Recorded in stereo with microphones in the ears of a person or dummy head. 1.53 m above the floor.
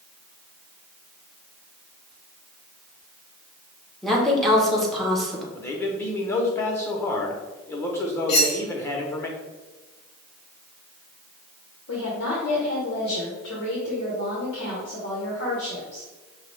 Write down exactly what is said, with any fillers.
Nothing else was possible. They've been beaming those bats so hard, it looks as though they even had information. We have not yet had leisure to read through your long accounts of all your hardships.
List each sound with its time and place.
4.0 s a woman speaking: 10° left (ahead or behind), 1.2 m
5.5 s a man speaking: 20° left (ahead or behind), 0.9 m
8.3 s cutlery clinking: 50° left (ahead or behind), 0.9 m
11.9 s a woman speaking: 70° left (ahead or behind), 1.3 m